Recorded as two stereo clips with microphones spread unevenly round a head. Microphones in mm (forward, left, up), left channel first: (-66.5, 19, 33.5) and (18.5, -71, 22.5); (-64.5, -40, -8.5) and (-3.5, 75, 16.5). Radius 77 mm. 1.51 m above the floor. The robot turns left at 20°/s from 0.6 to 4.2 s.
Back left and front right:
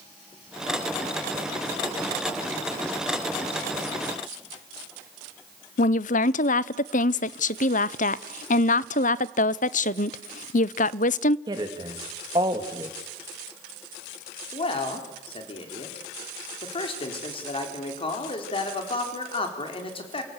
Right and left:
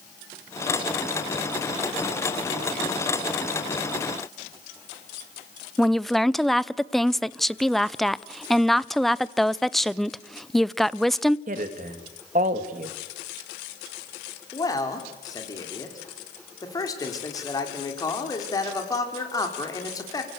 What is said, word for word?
When you've learned to laugh at the things that should be laughed at, and not to laugh at those that shouldn't, you've got wisdom. Get it then, all of you. Well, said the idiot, the first instance that I can recall is that of a Wagner opera and its effect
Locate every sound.
5.8 s a woman speaking: 150° left, 0.5 m
11.5 s a woman speaking: 20° left, 1.8 m
14.5 s a man speaking: straight behind, 4 m